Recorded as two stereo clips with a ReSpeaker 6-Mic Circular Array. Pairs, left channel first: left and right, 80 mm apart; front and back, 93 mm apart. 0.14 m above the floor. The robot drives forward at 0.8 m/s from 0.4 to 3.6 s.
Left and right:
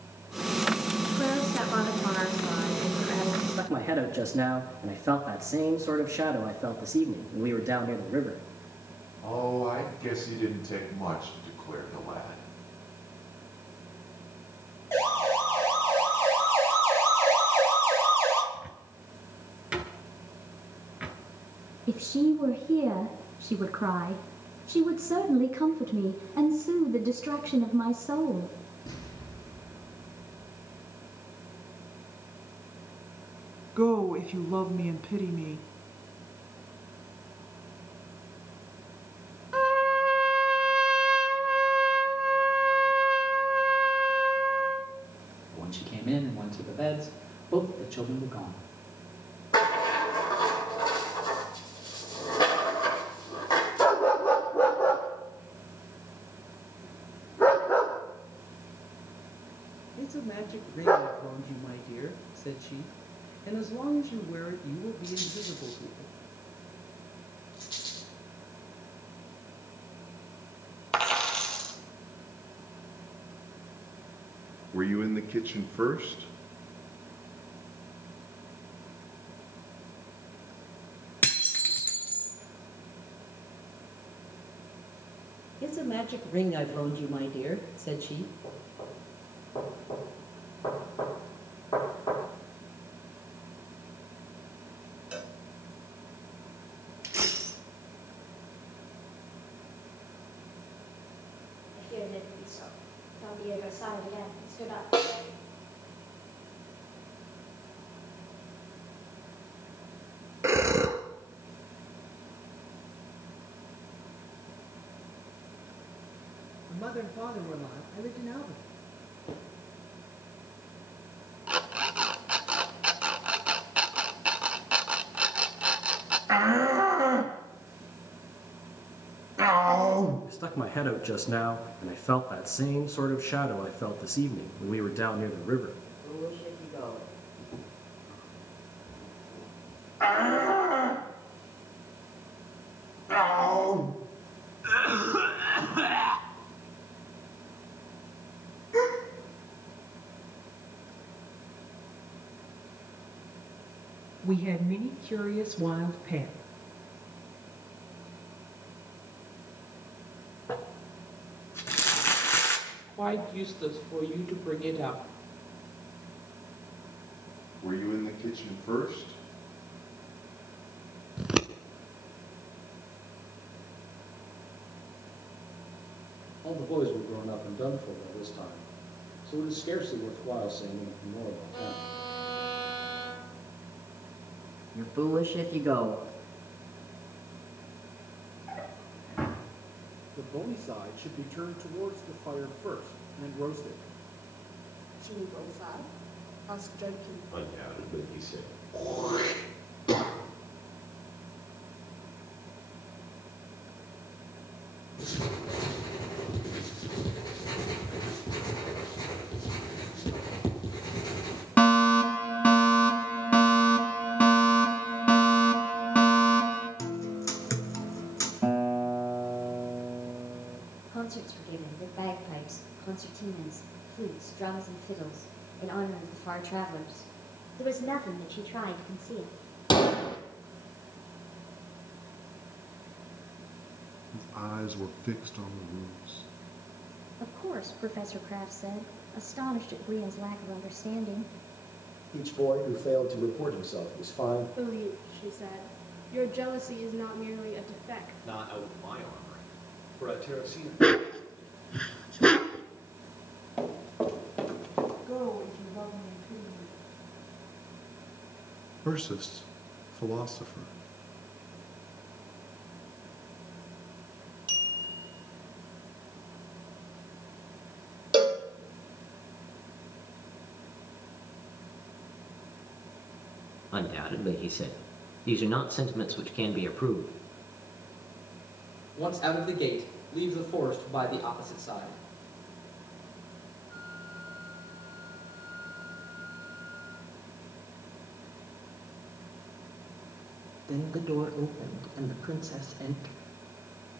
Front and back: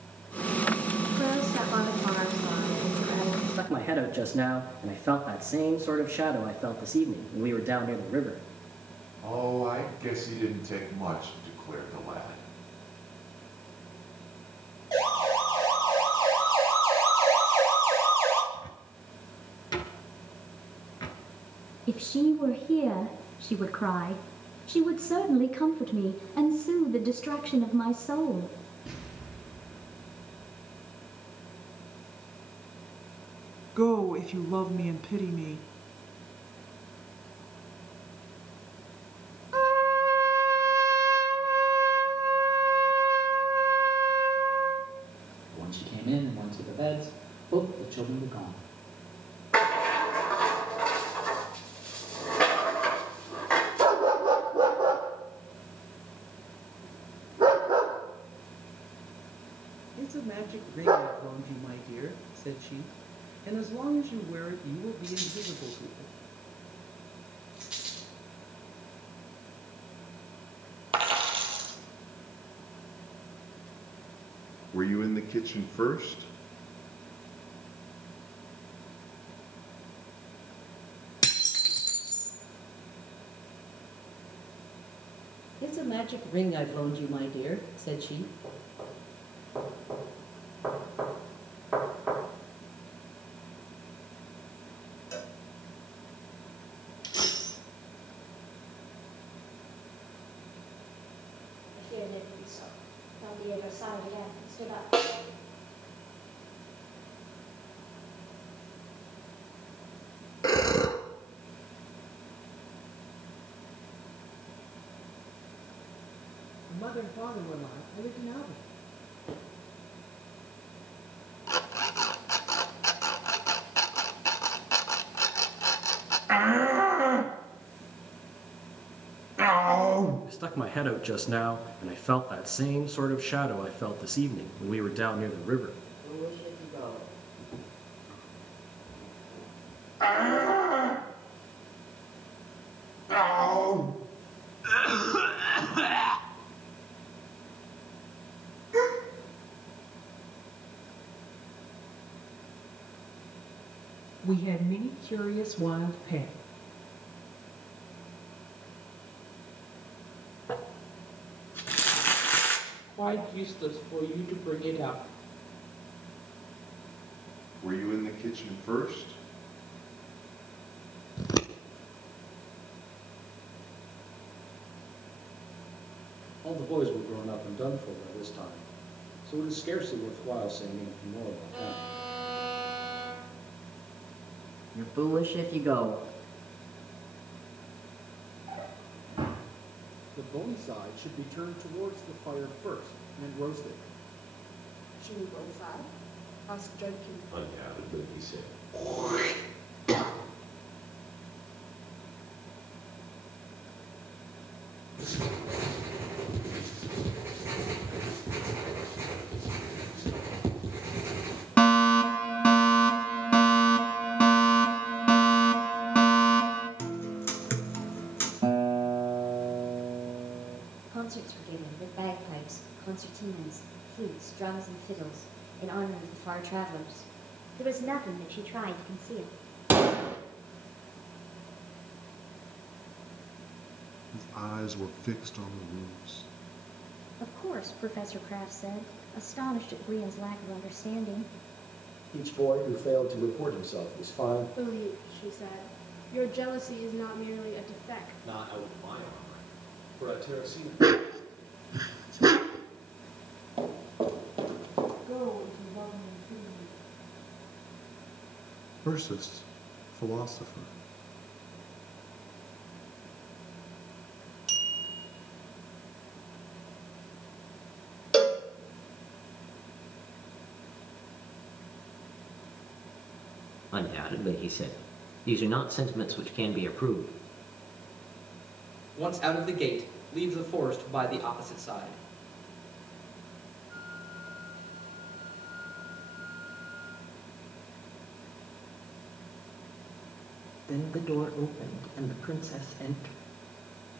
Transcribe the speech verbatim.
Will step on the far side. I stuck my head out just now, and I felt that same sort of shadow I felt this evening when we were down near the river. Oh, I guess he didn't take much, declared the lad. If she were here, she would cry, she would certainly comfort me and soothe the distraction of my soul. Go if you love me and pity me. When she came in and went to the beds, both the children were gone. It's a magic ring I brought you, my dear, said she, and as long as you wear it, you will be invisible to her. Were you in the kitchen first? It's a magic ring I've loaned you, my dear, said she. So, felt the other side again and stood up. My mother and father were alive. I lived in Albany. I stuck my head out just now, and I felt that same sort of shadow I felt this evening when we were down near the river. Where should you go? We had many curious wild pets. Quite useless for you to bring it up. Were you in the kitchen first? All the boys were grown up and done for by this time, so it is scarcely worthwhile saying anything more about that. You're foolish if you go. The bony side should be turned towards the fire first, and roasted. Should we both sides? Asked Judkin. Undoubtedly, he said. Concerts were given with bagpipes, concertinas, flutes, drums, and fiddles in honor of the far travelers. There was nothing that she tried to conceal. His eyes were fixed on the rooms. Of course, Professor Kraft said, astonished at Brienne's lack of understanding. Each boy who failed to report himself was fined. Believe, she said, your jealousy is not merely a defect. Not out of my armor, for a Terracina. Go if you love me and pity me. Persis, philosopher. Undoubtedly, he said. These are not sentiments which can be approved. Once out of the gate, leave the forest by the opposite side. Then the door opened and the princess entered.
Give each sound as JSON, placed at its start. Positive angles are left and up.
{"t": 1.2, "sound": "a woman speaking", "azimuth_deg": 165, "distance_m": 1.7}
{"t": 3.4, "sound": "a man speaking", "azimuth_deg": -125, "distance_m": 2.5}
{"t": 9.2, "sound": "a man speaking", "azimuth_deg": 120, "distance_m": 10.0}
{"t": 14.9, "sound": "a siren", "azimuth_deg": 35, "distance_m": 3.5}
{"t": 18.5, "sound": "a cupboard door", "azimuth_deg": -15, "distance_m": 1.5}
{"t": 21.9, "sound": "a woman speaking", "azimuth_deg": -70, "distance_m": 1.2}
{"t": 28.9, "sound": "an explosion", "azimuth_deg": 100, "distance_m": 3.5}
{"t": 33.8, "sound": "a woman speaking", "azimuth_deg": -110, "distance_m": 1.0}
{"t": 39.5, "sound": "a trumpet", "azimuth_deg": -165, "distance_m": 1.1}
{"t": 45.5, "sound": "a man speaking", "azimuth_deg": 170, "distance_m": 6.5}
{"t": 49.5, "sound": "a rattle", "azimuth_deg": 80, "distance_m": 7.0}
{"t": 53.8, "sound": "a dog barking", "azimuth_deg": 155, "distance_m": 3.0}
{"t": 60.0, "sound": "a woman speaking", "azimuth_deg": 125, "distance_m": 2.0}
{"t": 65.0, "sound": "a rattle", "azimuth_deg": 100, "distance_m": 5.5}
{"t": 70.9, "sound": "a dropped coin", "azimuth_deg": 170, "distance_m": 1.9}
{"t": 74.7, "sound": "a man speaking", "azimuth_deg": -35, "distance_m": 1.9}
{"t": 81.2, "sound": "dishes clattering", "azimuth_deg": 30, "distance_m": 1.4}
{"t": 85.6, "sound": "a woman speaking", "azimuth_deg": 30, "distance_m": 3.5}
{"t": 88.4, "sound": "knocking", "azimuth_deg": 95, "distance_m": 6.5}
{"t": 95.1, "sound": "a cowbell", "azimuth_deg": -25, "distance_m": 1.4}
{"t": 97.0, "sound": "a dropped coin", "azimuth_deg": -35, "distance_m": 0.9}
{"t": 101.7, "sound": "a woman speaking", "azimuth_deg": 145, "distance_m": 8.5}
{"t": 104.9, "sound": "a snare drum", "azimuth_deg": 80, "distance_m": 3.5}
{"t": 110.4, "sound": "breathing", "azimuth_deg": -40, "distance_m": 1.1}
{"t": 116.7, "sound": "a man speaking", "azimuth_deg": 10, "distance_m": 2.0}
{"t": 119.3, "sound": "footsteps", "azimuth_deg": 90, "distance_m": 5.5}
{"t": 121.5, "sound": "an alarm clock", "azimuth_deg": -25, "distance_m": 0.6}
{"t": 126.3, "sound": "a shout", "azimuth_deg": -125, "distance_m": 2.5}
{"t": 130.2, "sound": "a man speaking", "azimuth_deg": 80, "distance_m": 1.5}
{"t": 135.8, "sound": "a man speaking", "azimuth_deg": 140, "distance_m": 7.0}
{"t": 137.4, "sound": "footsteps", "azimuth_deg": 95, "distance_m": 9.5}
{"t": 140.0, "sound": "a shout", "azimuth_deg": 35, "distance_m": 7.0}
{"t": 144.6, "sound": "a cough", "azimuth_deg": -75, "distance_m": 1.1}
{"t": 148.7, "sound": "a gasp", "azimuth_deg": 125, "distance_m": 7.5}
{"t": 154.2, "sound": "a woman speaking", "azimuth_deg": -20, "distance_m": 2.0}
{"t": 160.5, "sound": "crumpling", "azimuth_deg": 55, "distance_m": 1.6}
{"t": 162.7, "sound": "a woman speaking", "azimuth_deg": 10, "distance_m": 5.5}
{"t": 167.6, "sound": "a man speaking", "azimuth_deg": 85, "distance_m": 5.5}
{"t": 171.2, "sound": "scissors", "azimuth_deg": -15, "distance_m": 0.6}
{"t": 176.4, "sound": "a man speaking", "azimuth_deg": 85, "distance_m": 5.0}
{"t": 181.5, "sound": "a violin", "azimuth_deg": 100, "distance_m": 4.0}
{"t": 184.8, "sound": "a man speaking", "azimuth_deg": -130, "distance_m": 2.0}
{"t": 188.5, "sound": "a drawer", "azimuth_deg": 165, "distance_m": 6.5}
{"t": 190.2, "sound": "a man speaking", "azimuth_deg": -150, "distance_m": 3.0}
{"t": 195.0, "sound": "a woman speaking", "azimuth_deg": -45, "distance_m": 5.0}
{"t": 197.3, "sound": "a man speaking", "azimuth_deg": 130, "distance_m": 6.5}
{"t": 198.7, "sound": "throat clearing", "azimuth_deg": 85, "distance_m": 9.5}
{"t": 205.0, "sound": "writing", "azimuth_deg": 120, "distance_m": 7.0}
{"t": 211.6, "sound": "a fire alarm", "azimuth_deg": 55, "distance_m": 2.0}
{"t": 216.8, "sound": "a guitar", "azimuth_deg": 60, "distance_m": 1.5}
{"t": 218.4, "sound": "a guitar", "azimuth_deg": -155, "distance_m": 3.5}
{"t": 220.9, "sound": "a woman speaking", "azimuth_deg": 130, "distance_m": 3.5}
{"t": 227.6, "sound": "a woman speaking", "azimuth_deg": 115, "distance_m": 3.0}
{"t": 229.7, "sound": "a gunshot", "azimuth_deg": 110, "distance_m": 1.5}
{"t": 234.1, "sound": "a man speaking", "azimuth_deg": -75, "distance_m": 1.2}
{"t": 237.2, "sound": "a woman speaking", "azimuth_deg": -50, "distance_m": 2.5}
{"t": 242.1, "sound": "a man speaking", "azimuth_deg": 50, "distance_m": 3.5}
{"t": 244.6, "sound": "a woman speaking", "azimuth_deg": -40, "distance_m": 2.5}
{"t": 248.2, "sound": "a man speaking", "azimuth_deg": 160, "distance_m": 5.5}
{"t": 250.8, "sound": "a dog barking", "azimuth_deg": 160, "distance_m": 0.8}
{"t": 253.6, "sound": "running footsteps", "azimuth_deg": 165, "distance_m": 6.0}
{"t": 255.1, "sound": "a woman speaking", "azimuth_deg": 180, "distance_m": 5.5}
{"t": 258.9, "sound": "a man speaking", "azimuth_deg": 15, "distance_m": 1.7}
{"t": 264.5, "sound": "a clink", "azimuth_deg": -85, "distance_m": 3.0}
{"t": 268.1, "sound": "a cowbell", "azimuth_deg": -80, "distance_m": 1.6}
{"t": 273.7, "sound": "a man speaking", "azimuth_deg": 50, "distance_m": 1.6}
{"t": 279.0, "sound": "a man speaking", "azimuth_deg": 90, "distance_m": 4.5}
{"t": 283.7, "sound": "a flute", "azimuth_deg": 105, "distance_m": 4.5}
{"t": 290.7, "sound": "a woman speaking", "azimuth_deg": -60, "distance_m": 4.5}